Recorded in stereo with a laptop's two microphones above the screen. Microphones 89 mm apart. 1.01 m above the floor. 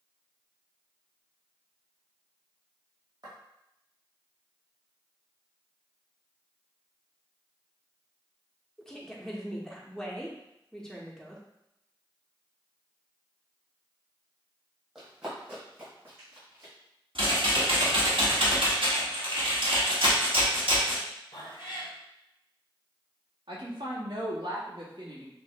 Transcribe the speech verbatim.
You can't get rid of me that way, returned the goat. I can find no lack of affinity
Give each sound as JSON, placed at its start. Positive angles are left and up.
{"t": 3.2, "sound": "footsteps", "side_deg": -45, "distance_m": 2.5}
{"t": 8.8, "sound": "a woman speaking", "side_deg": 5, "distance_m": 1.4}
{"t": 14.9, "sound": "running footsteps", "side_deg": -5, "distance_m": 1.9}
{"t": 17.1, "sound": "typing on a keyboard", "side_deg": -80, "distance_m": 1.3}
{"t": 21.3, "sound": "a cat meowing", "side_deg": 60, "distance_m": 1.5}
{"t": 23.5, "sound": "a woman speaking", "side_deg": -65, "distance_m": 1.3}